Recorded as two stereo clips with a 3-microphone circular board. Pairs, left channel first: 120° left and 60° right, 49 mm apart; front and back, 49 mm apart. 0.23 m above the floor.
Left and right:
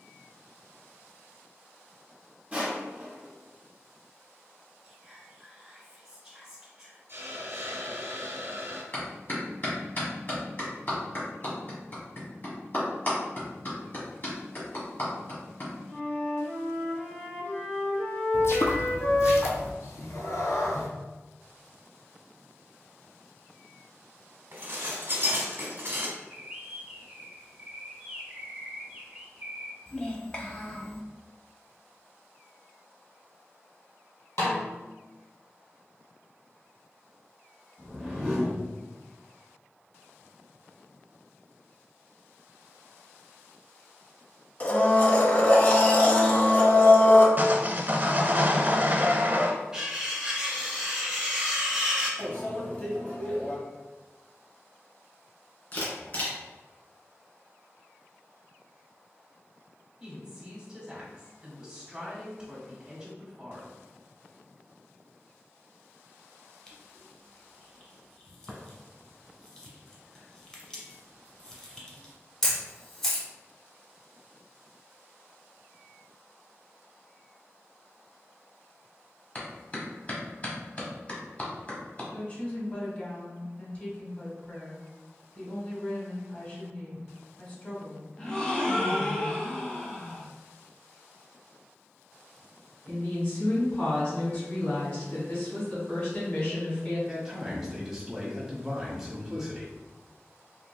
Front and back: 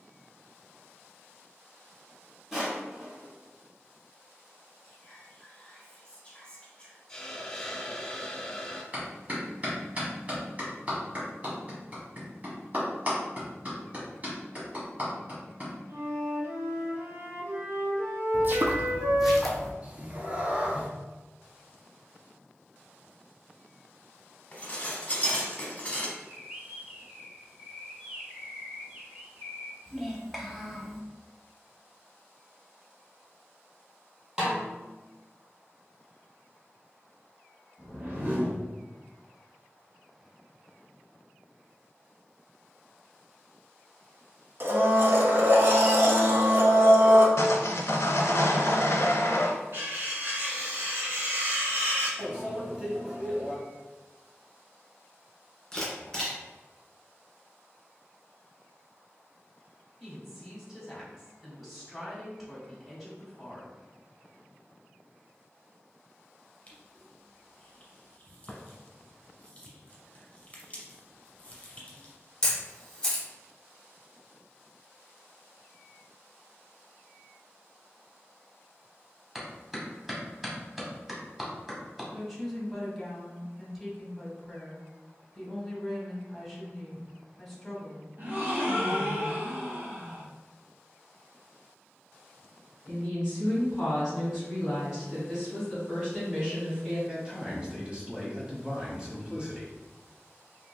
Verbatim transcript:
He had seized his axe and was striding toward the edge of the farm. Though choosing but a gown and taking but a prayer, the only raiment I should need, I struggled. In the ensuing pause, Nukes realized that this was the first admission of faith. At times they display a divine simplicity.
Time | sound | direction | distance
2.5 | crushing | 110° right | 1.8 m
4.8 | whispering | 5° right | 1.3 m
7.1 | a hiss | 75° right | 0.8 m
8.9 | a clap | 140° left | 1.4 m
15.9 | a flute | 175° left | 1.1 m
18.3 | footsteps | 150° left | 0.5 m
19.8 | a cat meowing | 120° left | 0.7 m
24.5 | dishes clattering | 50° right | 1.1 m
26.2 | a bird | 125° right | 0.9 m
29.9 | a child speaking | 120° left | 0.6 m
34.4 | a snare drum | 105° left | 1.8 m
37.8 | a whoosh | 165° right | 1.7 m
44.6 | a blender | 170° left | 0.6 m
47.4 | sawing | 10° right | 0.5 m
49.7 | cutlery clinking | 145° right | 2.0 m
52.2 | a microwave | 130° left | 0.8 m
55.7 | a camera shutter | 75° left | 1.7 m
60.0 | a woman speaking | 110° right | 1.5 m
66.7 | crushing | 50° left | 1.0 m
72.4 | a camera shutter | 55° left | 1.4 m
79.3 | a clap | 95° left | 1.0 m
82.1 | a woman speaking | 90° left | 1.0 m
88.2 | a gasp | 175° left | 0.8 m
92.9 | a woman speaking | 115° left | 2.0 m
97.1 | a man speaking | 140° right | 1.2 m